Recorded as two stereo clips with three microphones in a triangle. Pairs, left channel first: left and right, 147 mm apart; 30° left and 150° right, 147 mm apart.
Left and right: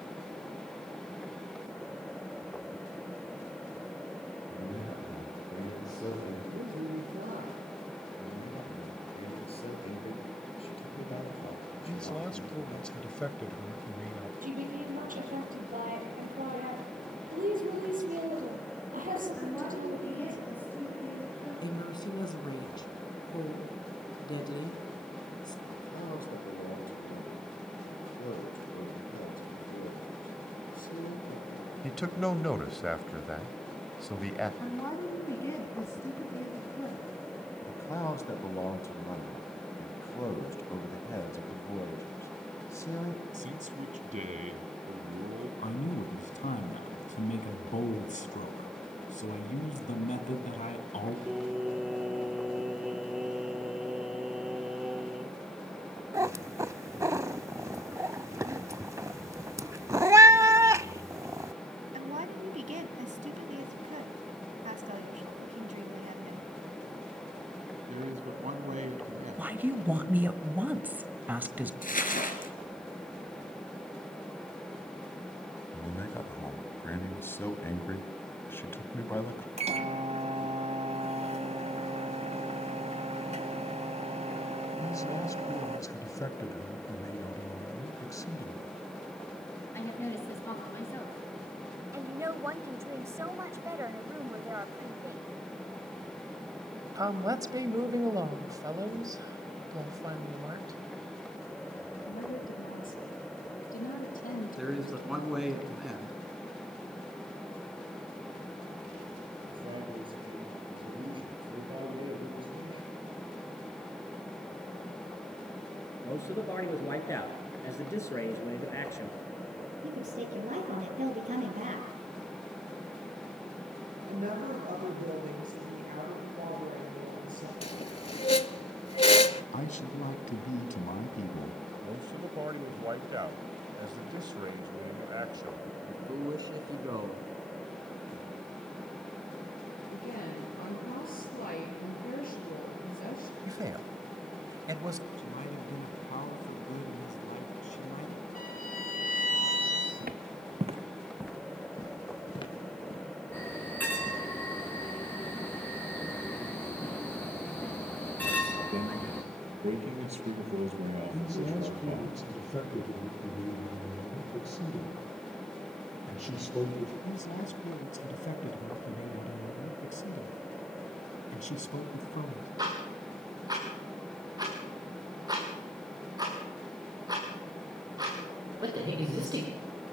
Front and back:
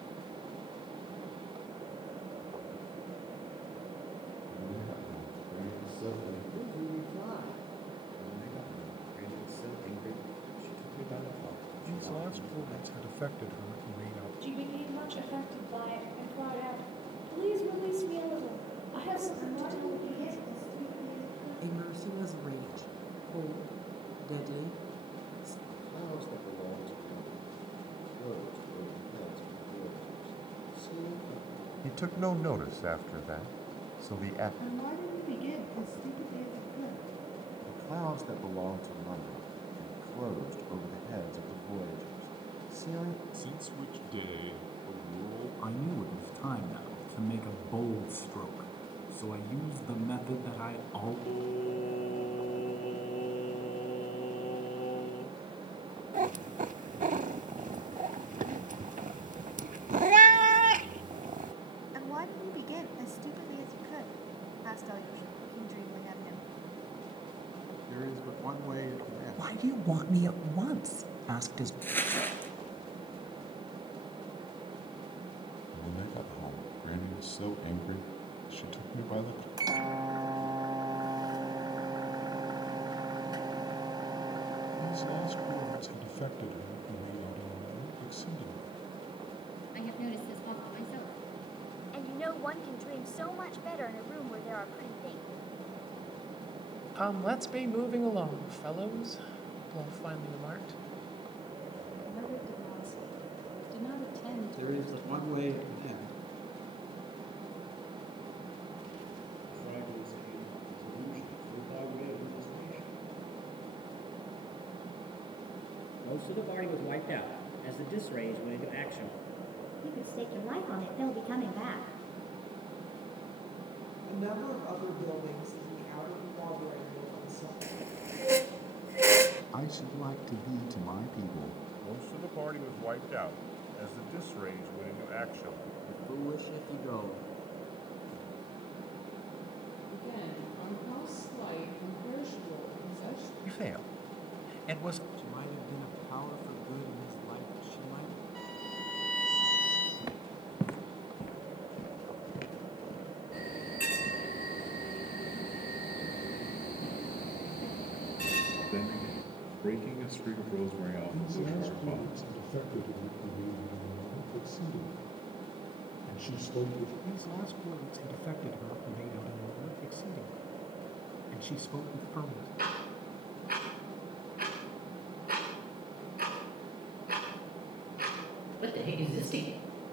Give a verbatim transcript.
These last words had affected her from being out. She became much affected by it and cried out, "Please release me a little. I have something to do with the A merciless rage, cold, deadly. Sounds like a lot of words were important. He took no notice after that, so the act. And why did he begin his stupid-headed clip? The clouds that belonged to London closed over the heads of the voyagers, sailing. Since which day the world... I knew it was time now to make a bold stroke, so I used the method that I always... And why did he begin as stupidly as he could? Asked Alyosha, looking dreamily at him. There is but one way to end. Why do you want me at once? Asked his... When I got home, Granny was so angry, she took me by the... These last words had affected her and made her alone exceedingly. I have noticed this often myself. And you know one can dream so much better in a room where there are pretty things. Um, let's be moving along, fellows. Bluff finally remarked. Margaret did not sleep. Did not attend. There is but one way to end. Most of the party was wiped out as the Disrays went into action. You could stake your life on it, they'll be coming back. A number of other buildings in the outer quadrangle on the side. I should like to be to my people. Most of the party was wiped out as the Disrays went into action. Who wisheth to go? Again, on how slight and perishable possession. You fail. It was. She might have been a power for good in his life. She might. Then, breaking and street of Rosemary Office, these last words had affected her exceedingly. And she spoke with these last words had affected her exceedingly. And she spoke with firmness. What the heck is this thing?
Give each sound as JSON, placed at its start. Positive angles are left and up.
{"t": 4.5, "sound": "a man speaking", "azimuth_deg": 155, "distance_m": 6.5}
{"t": 6.5, "sound": "a man speaking", "azimuth_deg": -105, "distance_m": 7.0}
{"t": 8.2, "sound": "a man speaking", "azimuth_deg": 135, "distance_m": 5.0}
{"t": 11.9, "sound": "a man speaking", "azimuth_deg": 165, "distance_m": 0.9}
{"t": 14.4, "sound": "a woman speaking", "azimuth_deg": -110, "distance_m": 7.5}
{"t": 19.4, "sound": "a woman speaking", "azimuth_deg": 170, "distance_m": 10.0}
{"t": 21.6, "sound": "a woman speaking", "azimuth_deg": 150, "distance_m": 3.0}
{"t": 25.6, "sound": "a man speaking", "azimuth_deg": 85, "distance_m": 4.5}
{"t": 31.8, "sound": "a man speaking", "azimuth_deg": 175, "distance_m": 1.0}
{"t": 34.6, "sound": "a woman speaking", "azimuth_deg": 20, "distance_m": 2.0}
{"t": 37.6, "sound": "a man speaking", "azimuth_deg": 150, "distance_m": 1.5}
{"t": 43.3, "sound": "a man speaking", "azimuth_deg": -100, "distance_m": 2.0}
{"t": 45.6, "sound": "a man speaking", "azimuth_deg": 105, "distance_m": 2.0}
{"t": 51.3, "sound": "singing", "azimuth_deg": -5, "distance_m": 0.6}
{"t": 56.1, "sound": "a cat meowing", "azimuth_deg": -160, "distance_m": 0.5}
{"t": 61.9, "sound": "a woman speaking", "azimuth_deg": -85, "distance_m": 1.6}
{"t": 67.9, "sound": "a man speaking", "azimuth_deg": -90, "distance_m": 2.0}
{"t": 69.4, "sound": "a woman speaking", "azimuth_deg": -150, "distance_m": 1.1}
{"t": 71.8, "sound": "crumpling", "azimuth_deg": 105, "distance_m": 2.5}
{"t": 75.7, "sound": "a man speaking", "azimuth_deg": 25, "distance_m": 2.0}
{"t": 79.6, "sound": "a microwave", "azimuth_deg": -100, "distance_m": 1.3}
{"t": 84.8, "sound": "a man speaking", "azimuth_deg": 35, "distance_m": 1.9}
{"t": 89.7, "sound": "a woman speaking", "azimuth_deg": 20, "distance_m": 5.0}
{"t": 91.9, "sound": "a woman speaking", "azimuth_deg": -50, "distance_m": 1.0}
{"t": 97.0, "sound": "a woman speaking", "azimuth_deg": -65, "distance_m": 1.4}
{"t": 102.1, "sound": "a woman speaking", "azimuth_deg": 115, "distance_m": 9.5}
{"t": 104.6, "sound": "a man speaking", "azimuth_deg": -175, "distance_m": 3.5}
{"t": 109.5, "sound": "a man speaking", "azimuth_deg": -145, "distance_m": 6.0}
{"t": 116.0, "sound": "a man speaking", "azimuth_deg": 20, "distance_m": 4.0}
{"t": 119.8, "sound": "a woman speaking", "azimuth_deg": -70, "distance_m": 4.5}
{"t": 124.1, "sound": "a woman speaking", "azimuth_deg": -115, "distance_m": 5.0}
{"t": 127.6, "sound": "a squeak", "azimuth_deg": 140, "distance_m": 0.6}
{"t": 129.5, "sound": "a man speaking", "azimuth_deg": 90, "distance_m": 1.9}
{"t": 131.8, "sound": "a man speaking", "azimuth_deg": -95, "distance_m": 1.1}
{"t": 135.8, "sound": "a man speaking", "azimuth_deg": -30, "distance_m": 2.5}
{"t": 139.9, "sound": "a woman speaking", "azimuth_deg": 90, "distance_m": 5.0}
{"t": 143.4, "sound": "a man speaking", "azimuth_deg": -50, "distance_m": 1.0}
{"t": 145.2, "sound": "a man speaking", "azimuth_deg": 70, "distance_m": 2.0}
{"t": 148.3, "sound": "a violin", "azimuth_deg": 120, "distance_m": 8.0}
{"t": 150.0, "sound": "footsteps", "azimuth_deg": -85, "distance_m": 1.5}
{"t": 153.3, "sound": "a bell", "azimuth_deg": 10, "distance_m": 3.5}
{"t": 158.7, "sound": "a man speaking", "azimuth_deg": -50, "distance_m": 5.0}
{"t": 161.1, "sound": "a man speaking", "azimuth_deg": 10, "distance_m": 5.0}
{"t": 167.0, "sound": "a man speaking", "azimuth_deg": 110, "distance_m": 2.0}
{"t": 172.6, "sound": "ticking", "azimuth_deg": -155, "distance_m": 7.0}